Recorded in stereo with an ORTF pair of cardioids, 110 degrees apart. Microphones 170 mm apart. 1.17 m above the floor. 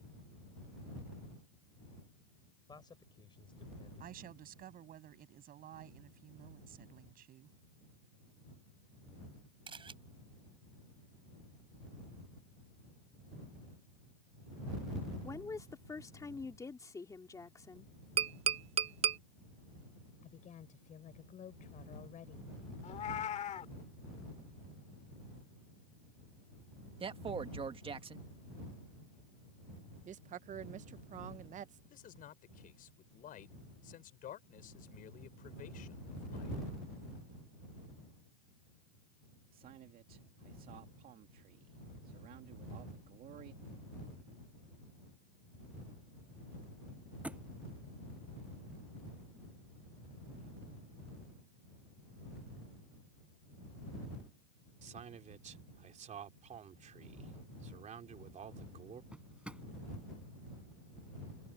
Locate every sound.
2.7 s a man speaking: 25° left; by 3.9 s 35° left
4.0 s a woman speaking: 65° right
9.7 s a camera shutter: 35° right
15.2 s a woman speaking: 20° left
18.2 s tapping: 40° right
20.2 s a woman speaking: 50° left
22.8 s a cat meowing: 50° left
27.0 s a man speaking: 35° right
30.1 s a woman speaking: 55° right
31.9 s a man speaking: 60° left
39.5 s a man speaking: 70° right
47.2 s a thud: 10° right
54.8 s a man speaking: 50° right
59.1 s a drawer: 5° right